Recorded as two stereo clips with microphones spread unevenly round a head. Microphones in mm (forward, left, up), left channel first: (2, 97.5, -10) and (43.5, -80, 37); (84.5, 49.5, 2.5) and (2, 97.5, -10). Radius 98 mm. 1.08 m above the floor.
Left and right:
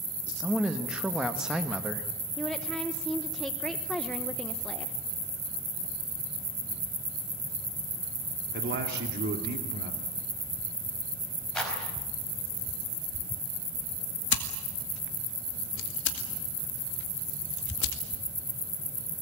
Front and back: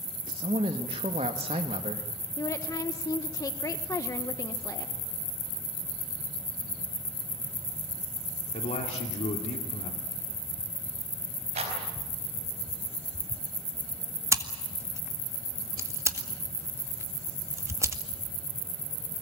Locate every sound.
0.3 s a man speaking: 170° right, 1.7 m
2.4 s a woman speaking: 25° left, 1.1 m
8.5 s a man speaking: 40° right, 2.5 m
11.6 s a clap: 170° right, 5 m
14.3 s scissors: 95° left, 2.0 m